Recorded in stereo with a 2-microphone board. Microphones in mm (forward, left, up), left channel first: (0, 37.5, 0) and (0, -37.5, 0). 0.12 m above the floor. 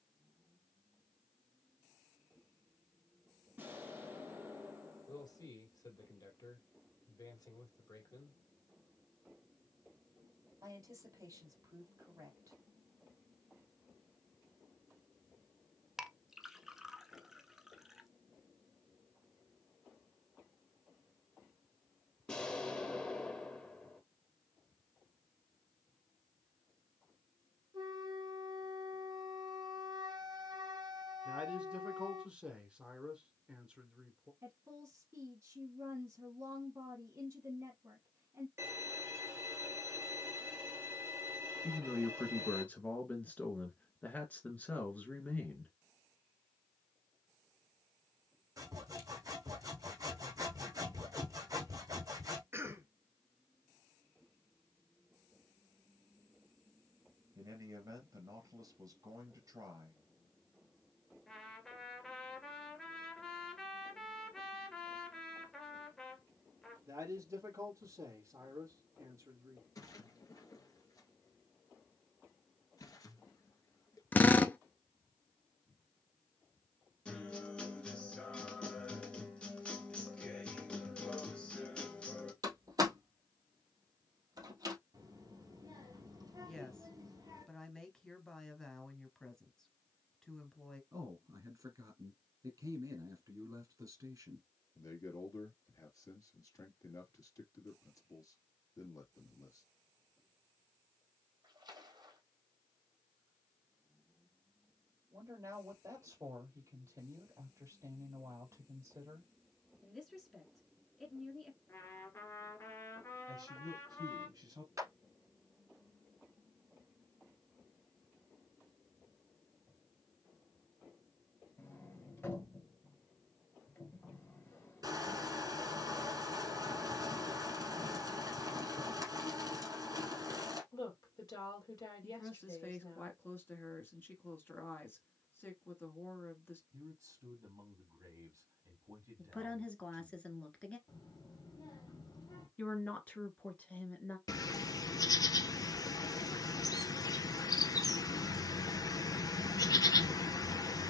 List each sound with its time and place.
3.6 s an explosion: 30° right (ahead or behind), 1.6 m
5.1 s a man speaking: 55° left (ahead or behind), 2.5 m
10.6 s a woman speaking: 50° right (ahead or behind), 3.5 m
16.0 s a clink: 5° right (ahead or behind), 0.7 m
22.3 s an explosion: 15° left (ahead or behind), 1.0 m
27.7 s a flute: 75° right (ahead or behind), 1.6 m
31.2 s a man speaking: 15° right (ahead or behind), 1.6 m
34.4 s a woman speaking: 35° right (ahead or behind), 3 m
38.6 s a violin: 35° right (ahead or behind), 3 m
41.6 s a man speaking: 20° left (ahead or behind), 1.2 m
48.6 s sawing: 55° right (ahead or behind), 3 m
52.5 s a cough: 35° right (ahead or behind), 1.5 m
57.4 s a man speaking: 50° right (ahead or behind), 3 m
61.3 s a trumpet: 5° left (ahead or behind), 1.6 m
66.9 s a man speaking: 40° right (ahead or behind), 3 m
69.8 s a splash: 50° left (ahead or behind), 1.4 m
74.1 s a drill: 20° left (ahead or behind), 0.6 m
77.0 s a guitar: 15° left (ahead or behind), 1.6 m
82.4 s a door slam: 55° right (ahead or behind), 2.5 m
84.9 s a child speaking: 55° right (ahead or behind), 2 m
86.5 s a woman speaking: 5° left (ahead or behind), 1.7 m
90.9 s a man speaking: 50° right (ahead or behind), 2.5 m
94.8 s a man speaking: 50° left (ahead or behind), 2 m
101.4 s a splash: 75° right (ahead or behind), 1.8 m
105.1 s a woman speaking: 50° right (ahead or behind), 3 m
109.8 s a woman speaking: 5° left (ahead or behind), 1.1 m
111.7 s a trumpet: 35° left (ahead or behind), 1.8 m
113.3 s a man speaking: 55° right (ahead or behind), 2.5 m
114.8 s a clap: 45° right (ahead or behind), 1.9 m
121.6 s a sliding door: 30° left (ahead or behind), 1.8 m
124.8 s crushing: 55° right (ahead or behind), 2 m
130.7 s a woman speaking: 60° left (ahead or behind), 2.5 m
132.0 s a woman speaking: 25° left (ahead or behind), 1.3 m
136.7 s a man speaking: 45° right (ahead or behind), 3.5 m
139.2 s a woman speaking: 15° left (ahead or behind), 1.4 m
140.9 s a child speaking: 65° left (ahead or behind), 1.9 m
142.6 s a woman speaking: 20° left (ahead or behind), 1.4 m
144.3 s a bird: 55° left (ahead or behind), 0.6 m